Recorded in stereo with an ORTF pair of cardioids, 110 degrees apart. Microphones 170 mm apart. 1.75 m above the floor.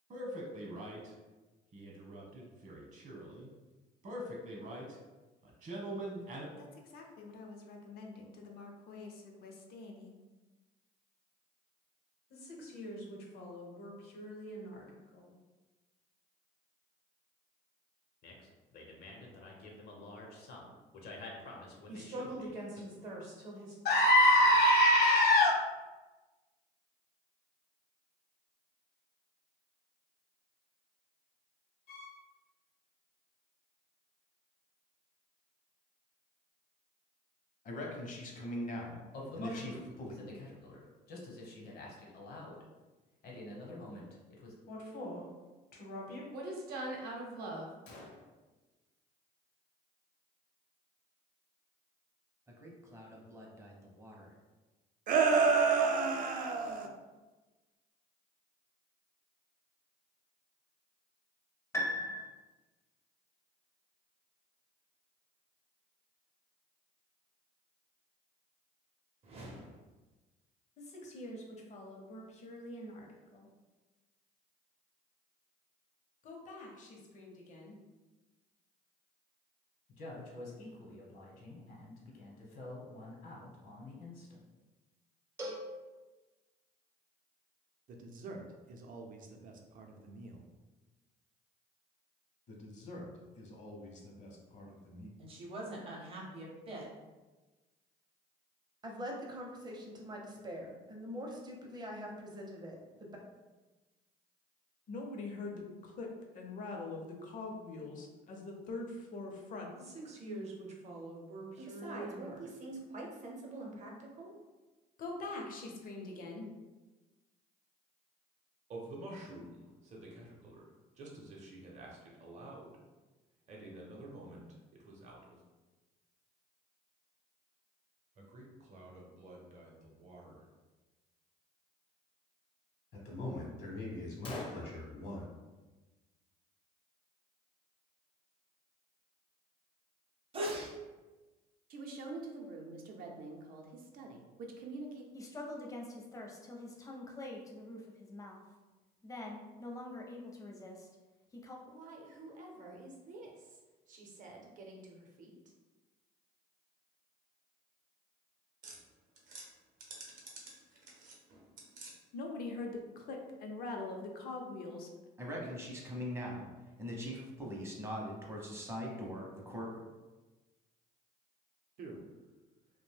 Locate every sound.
0.1 s a man speaking: 45° right, 1.0 m
6.6 s a woman speaking: 65° left, 0.6 m
12.3 s a woman speaking: 70° left, 0.9 m
18.2 s a man speaking: 65° left, 0.7 m
21.9 s a woman speaking: 50° right, 0.8 m
23.9 s a scream: 65° left, 0.9 m
31.9 s a violin: 65° left, 1.1 m
37.6 s a man speaking: 50° left, 0.7 m
39.1 s a man speaking: 65° left, 0.9 m
44.7 s a woman speaking: 70° left, 1.0 m
46.3 s a woman speaking: 70° right, 0.8 m
47.9 s a gunshot: 65° left, 0.8 m
52.5 s a man speaking: 15° right, 0.6 m
55.1 s a shout: 55° right, 0.5 m
61.7 s a piano: 15° left, 0.5 m
69.2 s a whoosh: 35° right, 0.6 m
70.8 s a woman speaking: 45° left, 0.6 m
76.2 s a woman speaking: 50° left, 0.7 m
79.9 s a man speaking: 65° left, 1.0 m
85.4 s a cowbell: 15° right, 0.6 m
87.9 s a man speaking: 55° right, 0.5 m
92.5 s a man speaking: 45° left, 0.7 m
95.2 s a woman speaking: 35° right, 0.7 m
98.8 s a woman speaking: 25° right, 0.6 m
104.9 s a woman speaking: 50° left, 0.6 m
109.8 s a woman speaking: 40° right, 0.7 m
111.6 s a woman speaking: 45° right, 0.8 m
115.0 s a woman speaking: 55° left, 0.6 m
118.7 s a man speaking: 45° right, 0.7 m
128.2 s a man speaking: 45° right, 0.8 m
132.9 s a man speaking: 60° left, 0.9 m
134.2 s a gunshot: 30° left, 0.5 m
140.3 s a sneeze: 35° right, 0.7 m
141.7 s a woman speaking: 60° right, 0.6 m
145.1 s a woman speaking: 20° left, 0.6 m
151.7 s a woman speaking: 50° right, 0.7 m
158.6 s tapping: 50° right, 0.7 m
162.1 s a woman speaking: 65° left, 0.6 m
165.2 s a man speaking: 15° right, 0.7 m
171.8 s a man speaking: 60° right, 0.7 m